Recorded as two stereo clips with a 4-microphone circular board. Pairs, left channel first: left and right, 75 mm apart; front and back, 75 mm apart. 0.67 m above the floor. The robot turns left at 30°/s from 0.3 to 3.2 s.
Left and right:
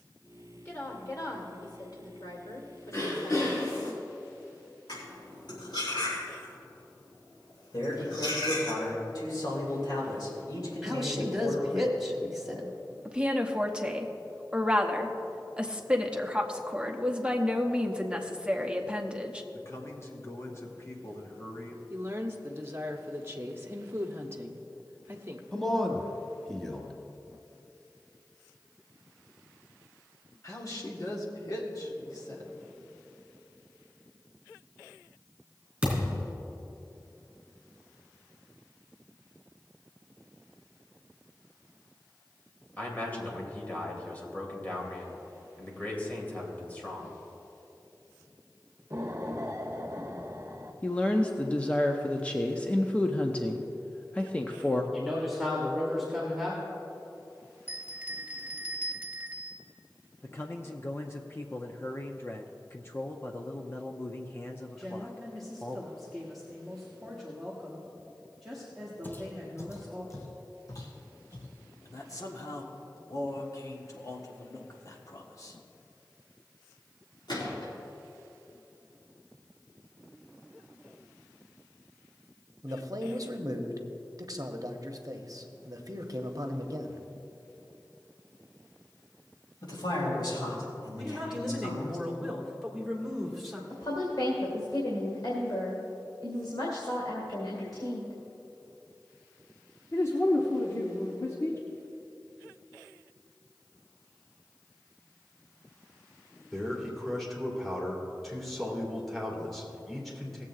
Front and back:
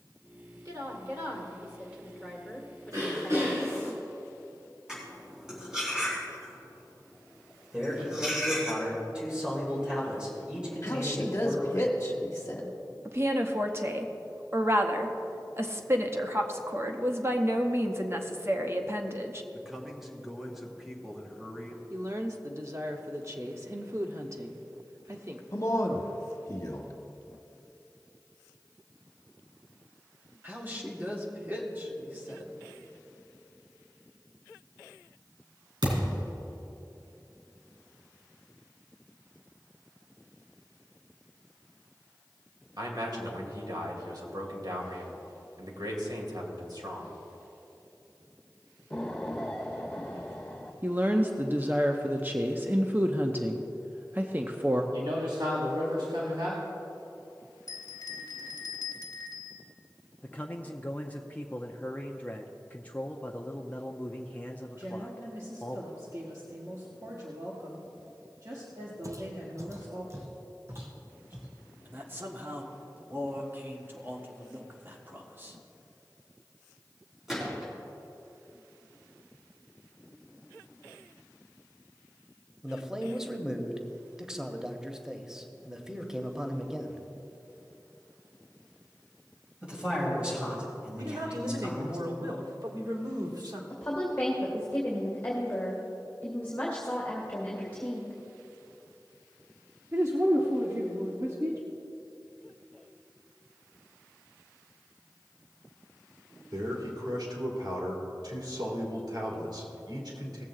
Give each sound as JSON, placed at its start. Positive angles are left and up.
{"t": 0.7, "sound": "a woman speaking", "azimuth_deg": 150, "distance_m": 2.5}
{"t": 2.9, "sound": "throat clearing", "azimuth_deg": 140, "distance_m": 4.5}
{"t": 4.9, "sound": "cutlery clinking", "azimuth_deg": 100, "distance_m": 4.0}
{"t": 7.7, "sound": "a man speaking", "azimuth_deg": 105, "distance_m": 3.0}
{"t": 10.8, "sound": "a woman speaking", "azimuth_deg": -10, "distance_m": 1.5}
{"t": 13.1, "sound": "a woman speaking", "azimuth_deg": -155, "distance_m": 0.9}
{"t": 19.5, "sound": "a man speaking", "azimuth_deg": 95, "distance_m": 1.4}
{"t": 21.9, "sound": "a woman speaking", "azimuth_deg": -140, "distance_m": 1.0}
{"t": 25.5, "sound": "a man speaking", "azimuth_deg": 5, "distance_m": 1.5}
{"t": 30.4, "sound": "a woman speaking", "azimuth_deg": 120, "distance_m": 1.8}
{"t": 35.8, "sound": "a thud", "azimuth_deg": -170, "distance_m": 4.0}
{"t": 42.8, "sound": "a man speaking", "azimuth_deg": 160, "distance_m": 2.5}
{"t": 48.9, "sound": "an explosion", "azimuth_deg": -70, "distance_m": 1.0}
{"t": 50.8, "sound": "a woman speaking", "azimuth_deg": 145, "distance_m": 0.7}
{"t": 54.9, "sound": "a man speaking", "azimuth_deg": 180, "distance_m": 1.7}
{"t": 57.7, "sound": "a bell", "azimuth_deg": -20, "distance_m": 0.8}
{"t": 60.2, "sound": "a man speaking", "azimuth_deg": 55, "distance_m": 0.6}
{"t": 64.8, "sound": "a woman speaking", "azimuth_deg": 180, "distance_m": 1.5}
{"t": 69.0, "sound": "footsteps", "azimuth_deg": 150, "distance_m": 1.1}
{"t": 71.8, "sound": "a man speaking", "azimuth_deg": 125, "distance_m": 1.5}
{"t": 77.3, "sound": "a gunshot", "azimuth_deg": 95, "distance_m": 3.5}
{"t": 82.6, "sound": "a man speaking", "azimuth_deg": -100, "distance_m": 1.0}
{"t": 89.6, "sound": "a man speaking", "azimuth_deg": 105, "distance_m": 4.0}
{"t": 91.0, "sound": "a man speaking", "azimuth_deg": -175, "distance_m": 2.0}
{"t": 93.7, "sound": "a woman speaking", "azimuth_deg": 70, "distance_m": 2.0}
{"t": 99.9, "sound": "a man speaking", "azimuth_deg": 135, "distance_m": 1.0}
{"t": 106.5, "sound": "a man speaking", "azimuth_deg": 175, "distance_m": 2.5}